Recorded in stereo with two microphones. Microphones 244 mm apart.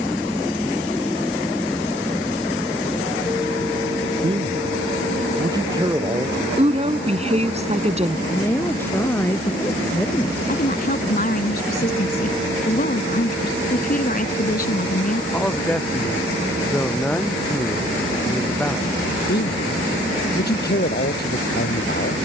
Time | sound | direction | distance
4.2 | a man speaking | 20° right (ahead or behind) | ?
6.6 | a woman speaking | 30° right (ahead or behind) | ?
8.3 | a woman speaking | 10° left (ahead or behind) | ?
10.5 | a woman speaking | 35° left (ahead or behind) | ?
15.3 | a man speaking | 5° left (ahead or behind) | ?
19.3 | a man speaking | 40° left (ahead or behind) | ?